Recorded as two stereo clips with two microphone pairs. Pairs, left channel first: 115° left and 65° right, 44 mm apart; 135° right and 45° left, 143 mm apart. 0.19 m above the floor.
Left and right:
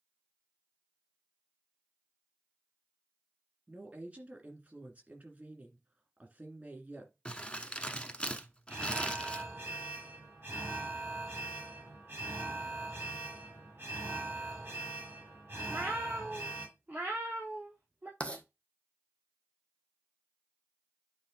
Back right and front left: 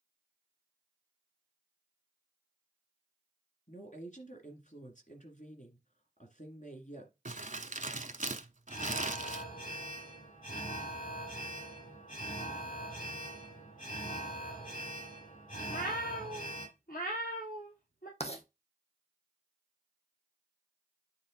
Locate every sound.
3.7 s a woman speaking: 120° right, 2 m
7.2 s crumpling: 55° left, 0.9 m
8.7 s an alarm: 105° right, 6 m
15.7 s a cat meowing: 120° right, 3.5 m
18.2 s writing: straight behind, 1.5 m